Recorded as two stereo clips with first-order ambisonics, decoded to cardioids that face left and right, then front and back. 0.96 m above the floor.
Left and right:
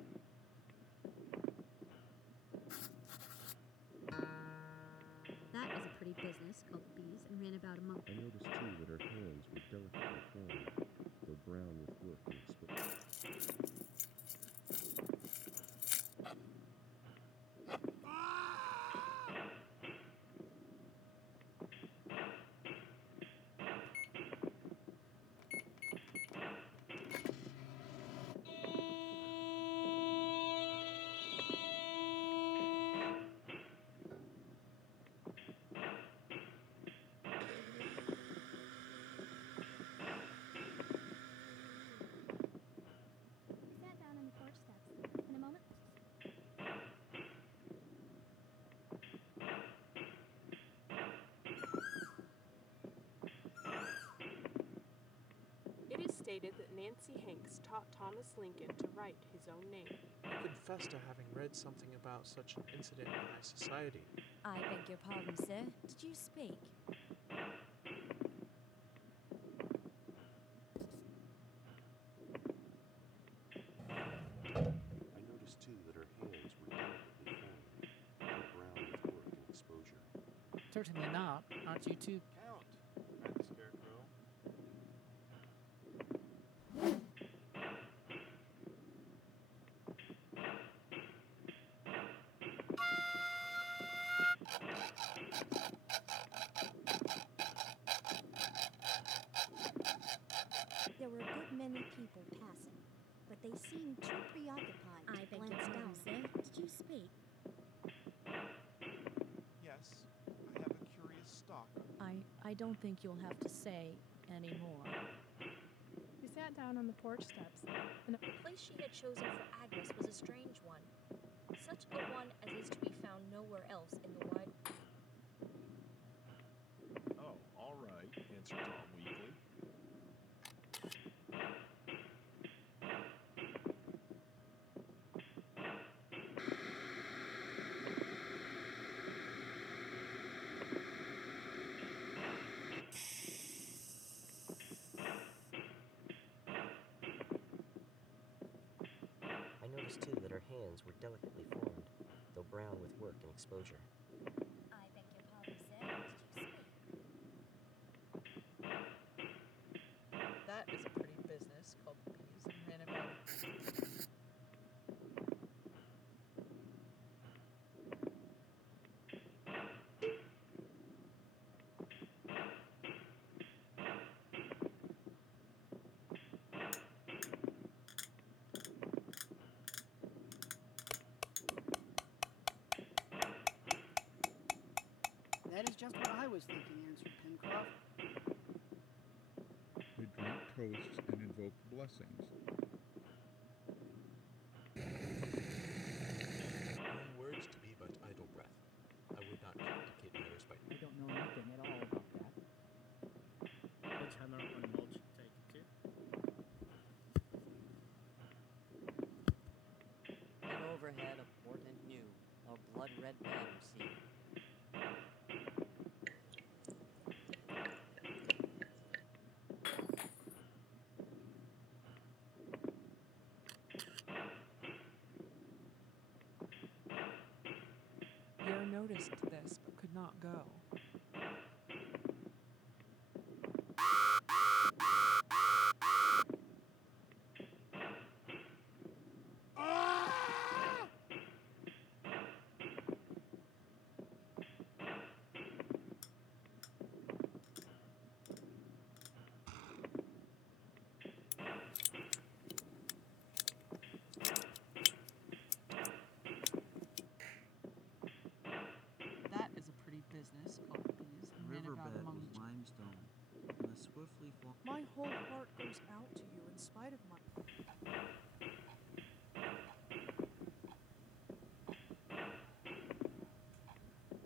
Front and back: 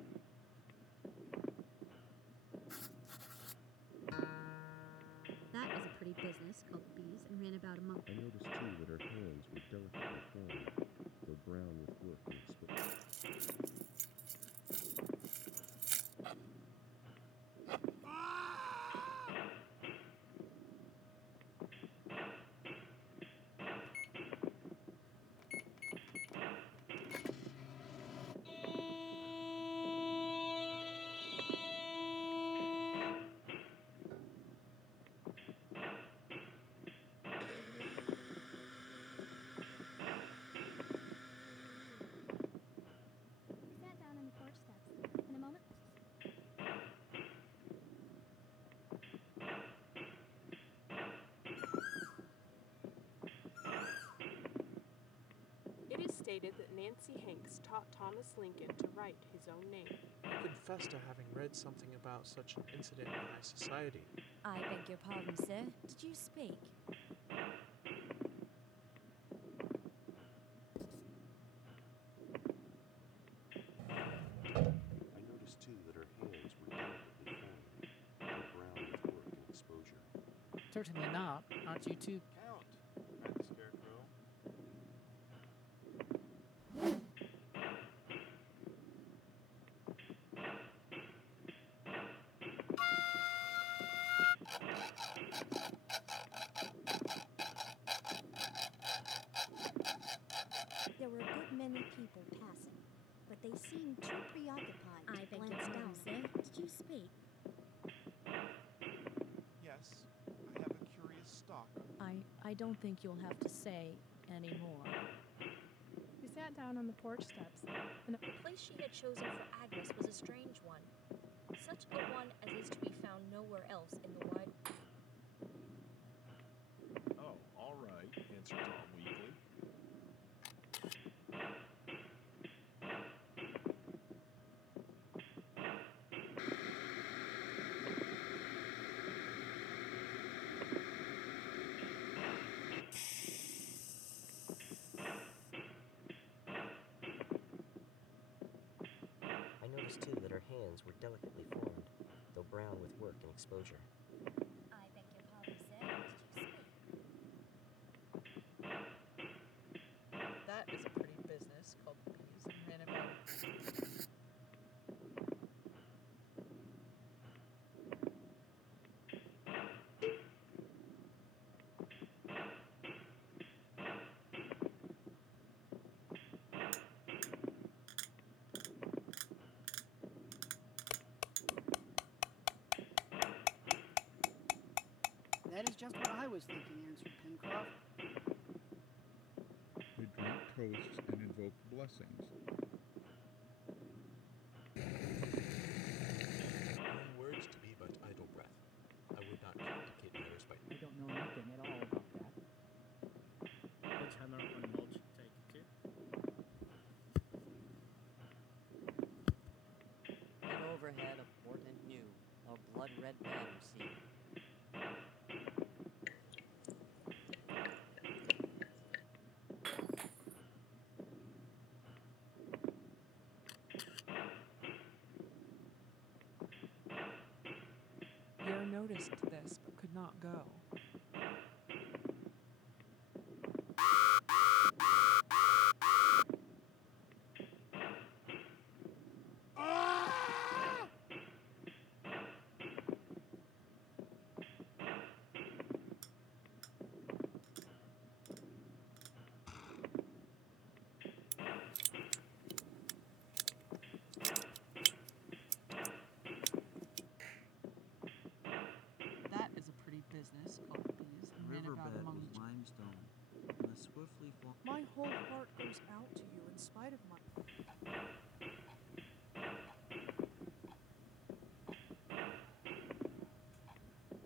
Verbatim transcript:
That is a pretty business, called the bees, and ran about among them. I noticed, too, that her hands were delicately formed, though brown with work and exposure. Stated that Nancy Hanks taught Thomas Lincoln to write his own name. I confess to having read something about such an incident in high society. I beg your pardon, sir. Did you speak? I noticed, too, that her hands were delicately formed, though brown with work and exposure. Certainly not. Aren't you too... Count, cried the Scarecrow. There were a good many people passing, but they seemed too preoccupied I to glance down. Sir. Did you speak? Yes, I have a curious stock. I, I don't think you'll have to say any more. We sat down on the porch steps, and the place she had chosen for Agnes was a strange one. Such a one as is to be found nowhere else in the wide... Oh, all right, answered Tom weakly. Too, that her hands were delicately formed, though brown with work and exposure. I beg your pardon, sir. Did you speak? That is a pretty business, called the bees, and ran about. That is just what I was thinking, answered Pencroft. They drank toasts and invoked blessings. Knowing words to be but idle breath. I would not complicate matters by... I don't know nothing at all about that. Let's hammer on mulch take two. And overhead a portent new, a blood-red banner seen. Noticed this, but could not go. Business called the bees and ran about among was limestone, and a swiftly fall. My whole heart goes out to you in spite of my.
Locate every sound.
2.7 s writing: 80° left
4.1 s a guitar: 25° left
5.5 s a woman speaking: 140° left
8.1 s a man speaking: 25° right
12.8 s keys jangling: 130° left
16.2 s a zipper: 175° left
18.0 s a scream: 110° right
23.9 s a microwave: 60° left
28.4 s a violin: 80° left
34.1 s a piano: 160° right
37.4 s a blender: 90° right
43.7 s a woman speaking: 75° right
45.7 s writing: 110° right
51.6 s a bird: 40° left
55.9 s a woman speaking: straight ahead
60.3 s a woman speaking: 140° right
64.4 s a woman speaking: 145° left
70.8 s writing: 35° left
73.8 s a sliding door: 175° right
75.1 s a man speaking: 35° right
80.7 s a man speaking: 70° right
82.3 s a man speaking: 25° right
86.6 s a whoosh: 105° left
92.8 s a flute: straight ahead
94.5 s an alarm clock: 85° right
101.0 s a woman speaking: 20° right
105.1 s a woman speaking: 50° right
109.6 s a man speaking: 140° left
112.0 s a woman speaking: 35° right
116.2 s a woman speaking: 80° left
118.3 s a woman speaking: 155° right
124.7 s a thud: 135° left
127.2 s a man speaking: 10° left
130.4 s a camera shutter: 10° left
136.4 s boiling: 10° left
142.9 s a hiss: 10° right
149.6 s a man speaking: 10° right
154.7 s a woman speaking: 130° left
160.5 s a woman speaking: 25° left
163.3 s writing: 125° right
170.0 s a cowbell: 30° right
176.7 s cutlery clinking: 160° left
180.9 s cutlery clinking: 20° left
185.5 s a man speaking: 95° left
190.0 s a man speaking: 30° left
194.8 s boiling: 5° right
196.9 s a man speaking: 5° left
200.7 s a man speaking: 105° left
204.0 s hammering: 50° left
210.5 s a man speaking: 140° right
216.1 s dripping: 35° right
219.6 s breaking glass: 110° left
223.5 s a camera shutter: 45° right
228.4 s a woman speaking: 125° right
233.8 s an alarm: 15° right
239.6 s a scream: 45° left
246.0 s cutlery clinking: 130° left
249.5 s a gunshot: 75° right
251.3 s crushing: 130° left
257.2 s a clap: 125° right
259.3 s a woman speaking: 170° right
261.4 s a man speaking: 10° right
264.6 s a woman speaking: 170° right
267.3 s ticking: 85° right